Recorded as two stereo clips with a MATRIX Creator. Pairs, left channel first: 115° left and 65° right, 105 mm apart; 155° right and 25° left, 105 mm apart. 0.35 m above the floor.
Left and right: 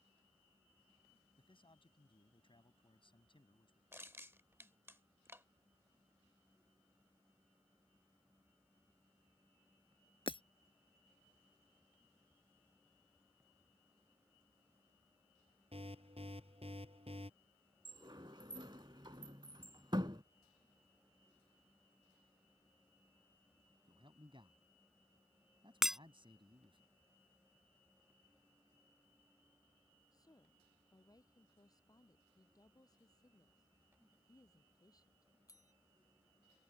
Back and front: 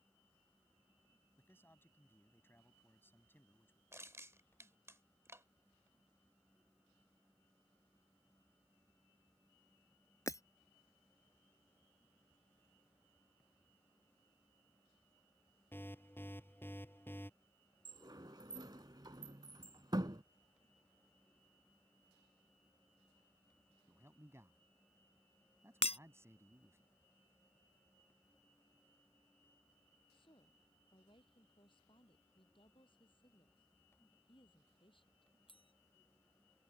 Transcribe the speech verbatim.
With this object in view, they traveled towards some timber which was... So help me God. That's what I'd say to you. Sir, my right-hand correspondent redoubles his signals. He is impatient.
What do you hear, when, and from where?
1.4 s a man speaking: 135° left
3.9 s crushing: 20° right
10.3 s breaking glass: 145° left
15.7 s an alarm: 85° right
17.9 s a sliding door: 25° right
23.9 s a man speaking: 40° right
25.8 s breaking glass: 155° right
30.1 s a woman speaking: 165° left
35.5 s a bell: 170° left